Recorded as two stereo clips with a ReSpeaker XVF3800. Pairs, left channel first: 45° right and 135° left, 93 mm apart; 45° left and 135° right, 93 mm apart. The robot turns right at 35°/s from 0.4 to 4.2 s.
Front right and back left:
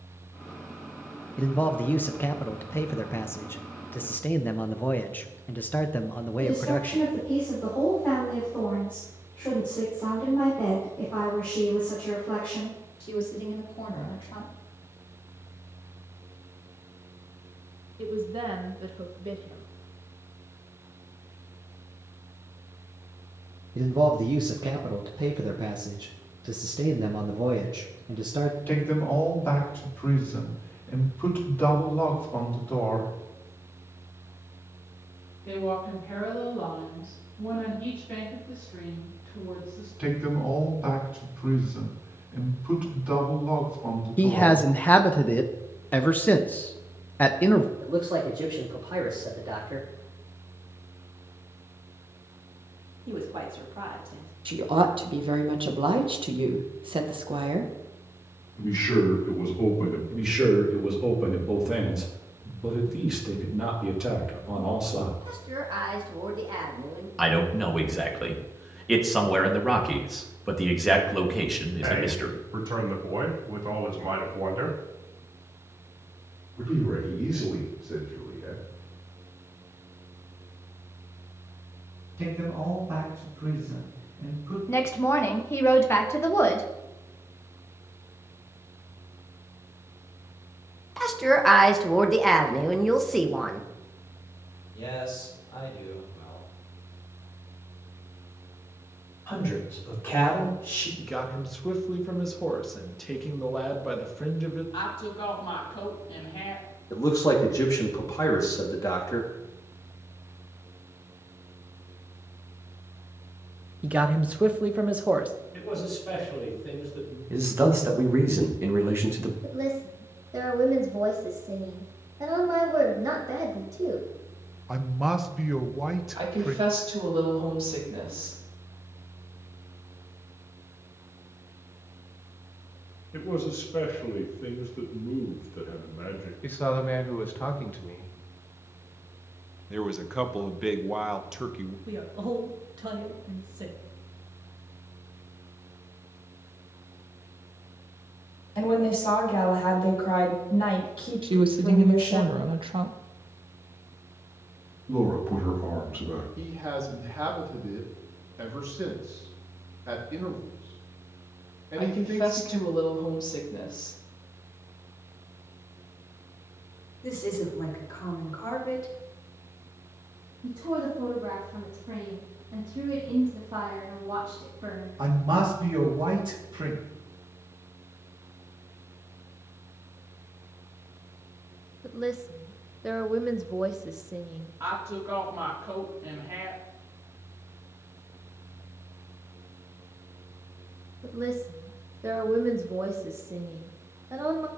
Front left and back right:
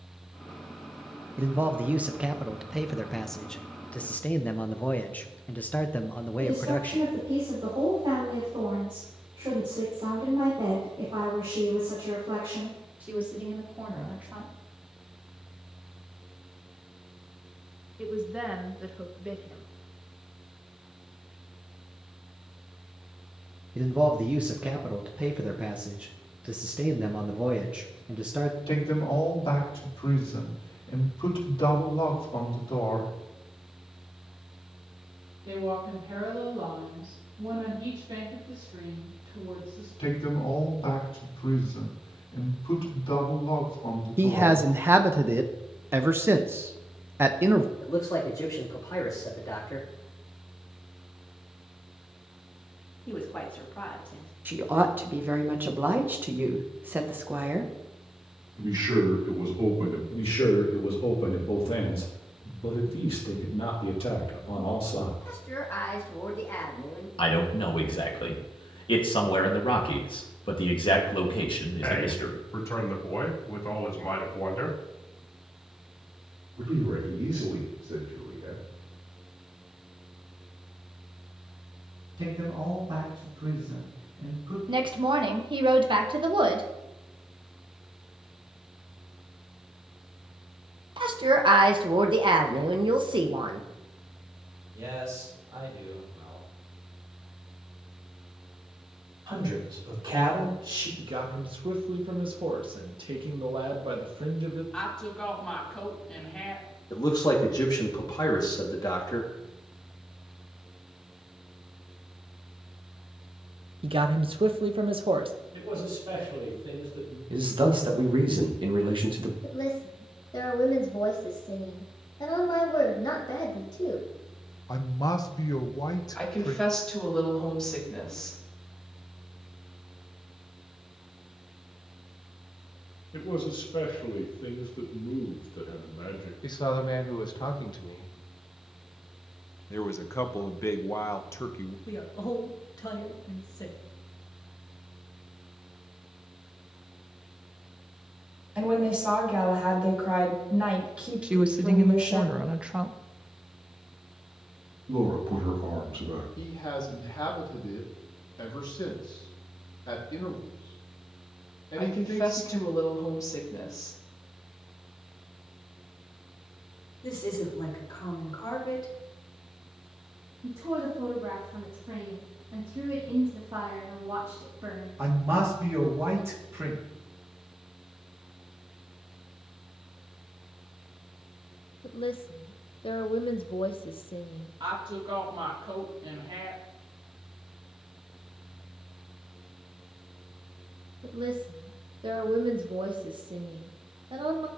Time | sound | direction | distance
1.4 | a man speaking | 105° right | 0.6 m
6.4 | a woman speaking | 120° right | 4 m
13.0 | a woman speaking | 65° right | 2.5 m
18.0 | a woman speaking | 145° left | 1.0 m
23.8 | a man speaking | 150° left | 0.7 m
28.7 | a man speaking | 20° left | 2.5 m
35.5 | a woman speaking | 115° right | 3.5 m
40.0 | a man speaking | 60° left | 3 m
44.2 | a man speaking | 100° right | 0.6 m
47.8 | a man speaking | 95° left | 2.5 m
53.1 | a woman speaking | 115° left | 1.8 m
54.5 | a woman speaking | 155° left | 0.8 m
58.6 | a man speaking | 90° right | 2.5 m
60.1 | a man speaking | 50° left | 2 m
65.2 | a woman speaking | 105° left | 1.7 m
67.2 | a man speaking | 45° left | 1.2 m
71.8 | a man speaking | 100° left | 2.5 m
76.6 | a man speaking | 140° right | 2.5 m
82.2 | a man speaking | 160° right | 4 m
84.7 | a woman speaking | 105° right | 0.9 m
91.0 | a woman speaking | 130° right | 0.9 m
94.7 | a man speaking | 85° right | 3 m
99.3 | a man speaking | 110° right | 4 m
101.0 | a man speaking | 130° right | 1.2 m
104.7 | a woman speaking | 35° right | 2.5 m
106.9 | a man speaking | 5° left | 1.5 m
113.8 | a man speaking | 150° right | 0.6 m
115.5 | a man speaking | 130° right | 4 m
117.3 | a man speaking | 160° right | 1.1 m
119.4 | a woman speaking | 85° left | 1.8 m
124.7 | a man speaking | 50° left | 0.6 m
126.2 | a woman speaking | 130° left | 2 m
133.1 | a man speaking | 15° left | 1.6 m
136.4 | a man speaking | 20° left | 0.9 m
139.7 | a man speaking | 55° left | 0.6 m
141.9 | a man speaking | 95° left | 1.5 m
148.6 | a woman speaking | 60° right | 2.5 m
151.2 | a woman speaking | 145° left | 0.6 m
154.9 | a man speaking | 160° right | 1.7 m
156.4 | a man speaking | 80° left | 1.4 m
161.8 | a woman speaking | 5° right | 1.4 m
167.0 | a woman speaking | 5° left | 3.5 m
170.4 | a woman speaking | 175° left | 1.8 m
175.0 | a man speaking | 165° left | 1.6 m
181.8 | a woman speaking | 50° left | 0.6 m
184.6 | a woman speaking | 165° right | 2 m
191.0 | a woman speaking | 165° right | 0.9 m